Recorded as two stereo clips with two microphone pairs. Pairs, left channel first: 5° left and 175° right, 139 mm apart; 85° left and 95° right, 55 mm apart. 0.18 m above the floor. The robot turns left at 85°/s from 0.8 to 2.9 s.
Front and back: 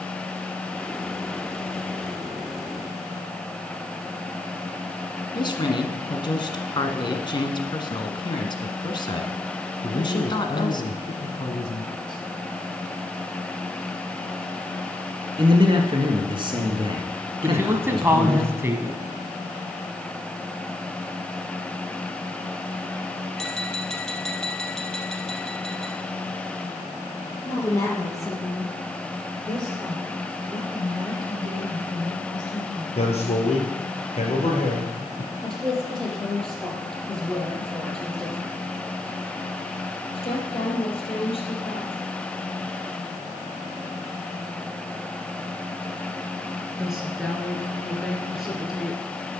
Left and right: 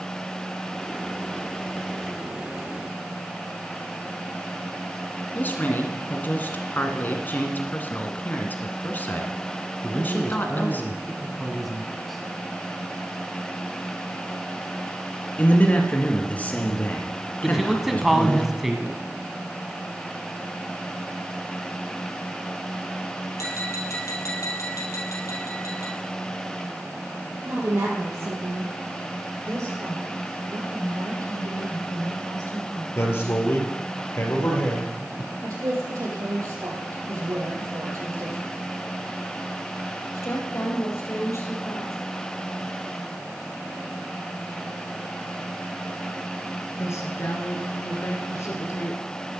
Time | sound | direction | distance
5.3 | a woman speaking | 45° left | 1.4 m
9.8 | a man speaking | 5° right | 1.2 m
15.4 | a man speaking | 140° left | 1.9 m
17.4 | a man speaking | 170° right | 1.1 m
23.4 | tapping | 90° left | 2.5 m
27.5 | a woman speaking | 65° right | 5 m
29.4 | a woman speaking | 110° right | 6.5 m
33.0 | a man speaking | 45° left | 3.5 m
35.4 | a woman speaking | 85° right | 4.5 m
40.1 | a woman speaking | 50° left | 5 m
46.8 | a woman speaking | 95° left | 1.9 m